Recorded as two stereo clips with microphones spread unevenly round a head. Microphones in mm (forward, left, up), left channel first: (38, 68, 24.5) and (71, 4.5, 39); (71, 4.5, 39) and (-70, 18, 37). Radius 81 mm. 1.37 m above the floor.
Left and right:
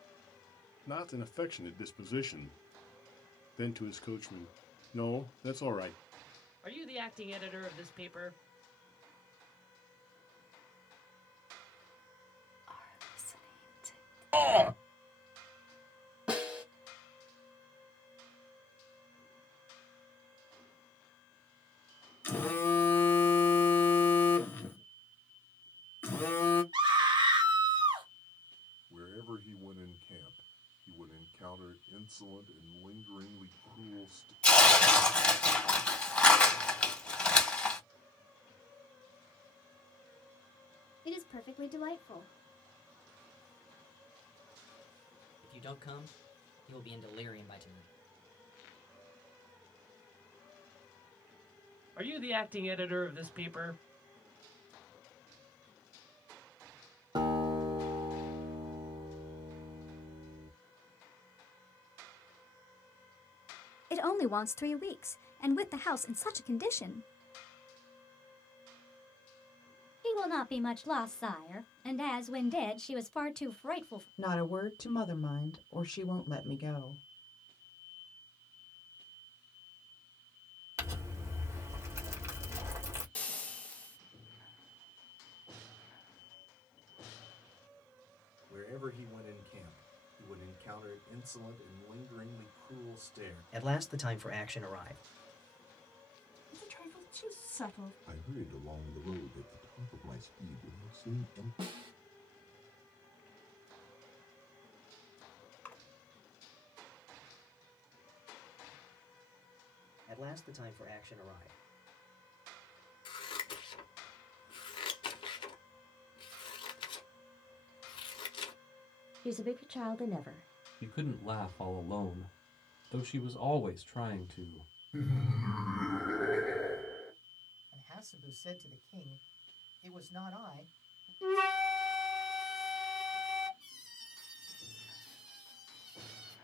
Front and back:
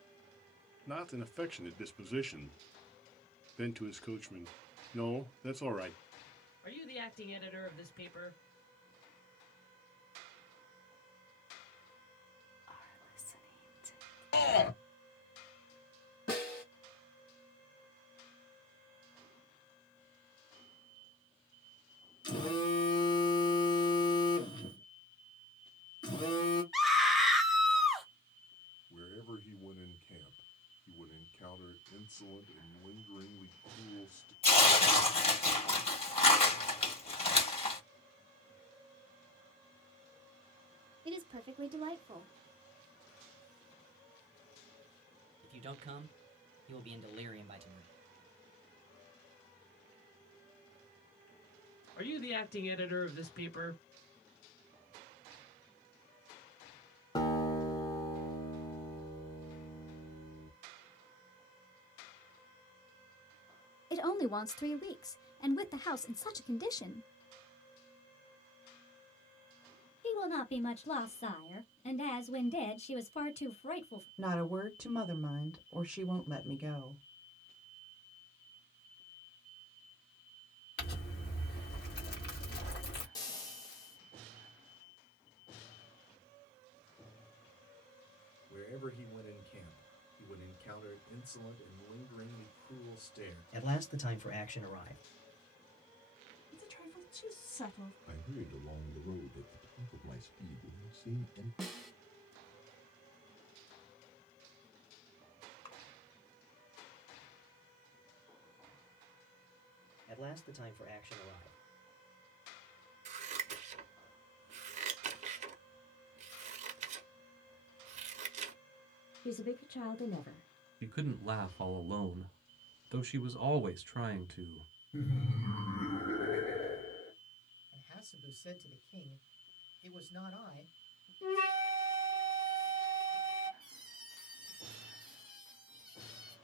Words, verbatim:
Not an affectionate disposition. Then to his coachman, "No, that's all right." "Are you the acting editor of this paper?" Are listening to... Oh! Wherever he went in camp, he would encounter insolent and lingeringly cruel st- It is perfectly delightful. If you don't come, he will be in delirium by tonight. "Are you the acting editor of this paper?" It only wants three weeks, and with the house in such a condition. "He will not be much loss, sire, and as, when dead, she was far too frightful." F- not a word to Mother, mind, or she won't let me go. Wherever he went in camp, he would encounter insolent and lingeringly cruel stare. At last the time for action arrived. It's a trifle too subtle. I hurried along the road at the top of my speed when I seemed empty. At last the time for action arrived. She's a bigger child than ever. He couldn't laugh all alone, though she was always trying to. And Hassebu said to the king, "It was not I."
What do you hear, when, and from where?
0.9 s a man speaking: 85° left, 0.7 m
6.6 s a woman speaking: 15° left, 1.5 m
12.7 s whispering: 40° left, 1.4 m
14.3 s a shout: 5° left, 0.5 m
16.3 s a snare drum: 5° left, 1.9 m
22.2 s a phone buzzing: 50° left, 1.0 m
26.7 s a scream: 95° right, 0.8 m
28.9 s a man speaking: 40° right, 1.1 m
34.4 s tearing paper: 45° left, 1.8 m
41.0 s a woman speaking: 115° left, 0.7 m
45.4 s a man speaking: 125° left, 1.0 m
52.0 s a woman speaking: 10° left, 1.3 m
57.1 s a guitar: 70° right, 0.8 m
63.9 s a woman speaking: 60° left, 0.6 m
70.0 s a woman speaking: 40° left, 1.2 m
74.2 s a woman speaking: 85° left, 1.0 m
80.8 s crumpling: 15° right, 1.7 m
83.2 s frying: 45° left, 0.8 m
88.5 s a man speaking: 20° right, 1.7 m
93.5 s a man speaking: 30° left, 1.5 m
96.5 s a woman speaking: 50° left, 1.9 m
98.1 s a man speaking: 10° right, 1.9 m
101.6 s a snare drum: 95° right, 1.0 m
105.7 s a splash: 55° left, 1.8 m
110.1 s a man speaking: 20° right, 1.6 m
113.0 s scissors: 130° left, 0.7 m
119.2 s a woman speaking: 20° left, 0.6 m
120.8 s a man speaking: 165° left, 0.6 m
124.9 s laughter: 35° left, 1.0 m
127.7 s a man speaking: 15° right, 2 m
131.2 s a flute: 25° left, 1.1 m
133.6 s a squeak: 105° right, 1.3 m